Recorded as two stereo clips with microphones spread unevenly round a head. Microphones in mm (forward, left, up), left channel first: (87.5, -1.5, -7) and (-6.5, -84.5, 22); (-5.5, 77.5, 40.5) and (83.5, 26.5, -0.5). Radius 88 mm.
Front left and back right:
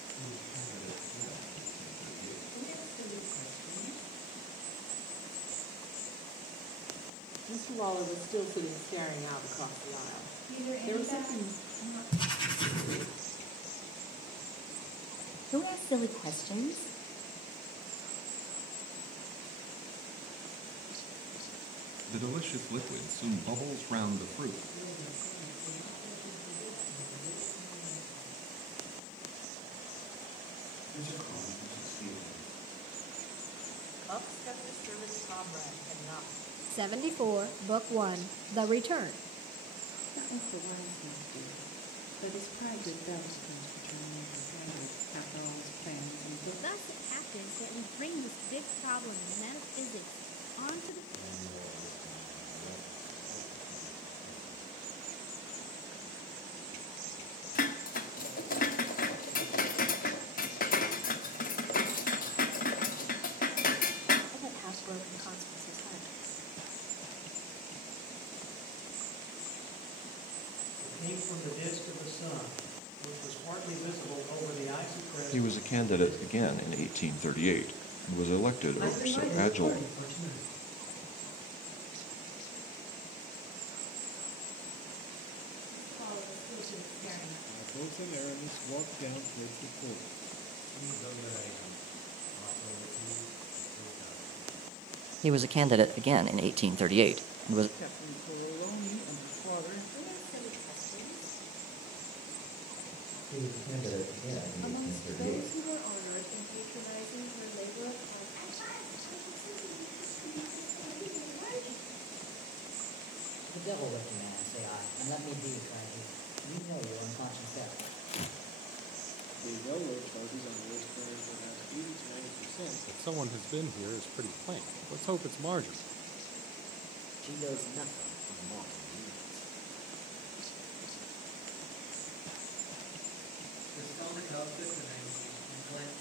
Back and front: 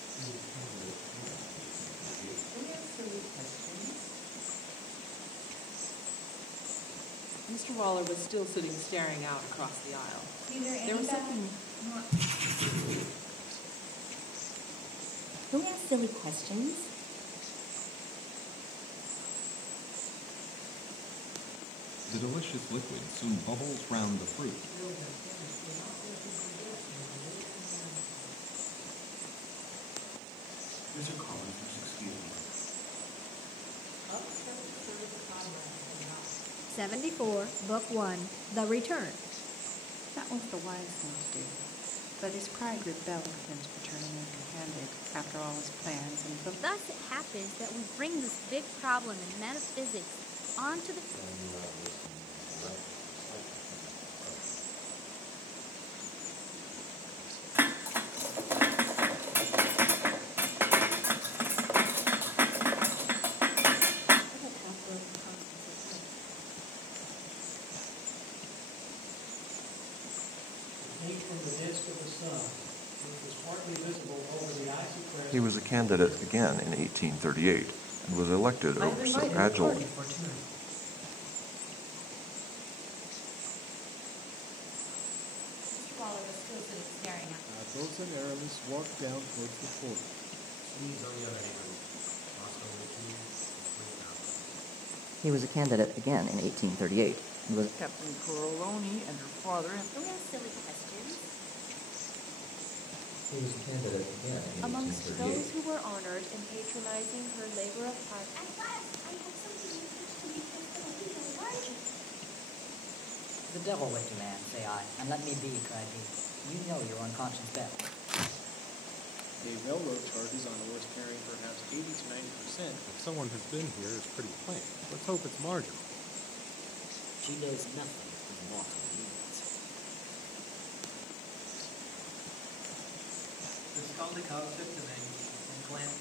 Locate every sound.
0.2 s a man speaking: 20° right, 7.5 m
2.5 s a woman speaking: 30° left, 6 m
7.5 s a woman speaking: 105° left, 2.5 m
10.5 s a woman speaking: 65° left, 6 m
12.1 s writing: 10° right, 7 m
15.5 s a woman speaking: 5° right, 1.7 m
22.1 s a man speaking: 170° right, 1.2 m
24.6 s a woman speaking: 90° left, 10 m
30.9 s a man speaking: 80° left, 10 m
34.1 s a woman speaking: 50° right, 6.5 m
36.7 s a woman speaking: 95° right, 0.7 m
40.2 s a woman speaking: 60° left, 2.5 m
46.6 s a woman speaking: 45° left, 0.8 m
51.1 s a man speaking: 60° left, 5.5 m
57.5 s dishes clattering: 40° left, 1.5 m
64.3 s a woman speaking: 65° right, 3.5 m
70.8 s a man speaking: straight ahead, 7.5 m
75.3 s a man speaking: 30° left, 1.1 m
78.8 s a woman speaking: 45° left, 5 m
85.7 s a woman speaking: 55° left, 6.5 m
87.5 s a man speaking: 20° left, 1.2 m
90.6 s a man speaking: 105° left, 5.5 m
95.2 s a man speaking: 90° right, 0.5 m
97.8 s a woman speaking: 65° left, 1.2 m
99.9 s a woman speaking: 70° left, 2.5 m
103.3 s a man speaking: 110° left, 4.5 m
104.6 s a woman speaking: 45° left, 2.5 m
108.3 s a man speaking: 70° left, 9 m
113.5 s a man speaking: 70° left, 3 m
117.8 s tearing paper: 80° left, 0.5 m
119.3 s a man speaking: 100° left, 1.6 m
122.9 s a man speaking: 95° right, 0.5 m
127.2 s a man speaking: 125° left, 1.6 m
133.7 s a man speaking: 45° left, 9.5 m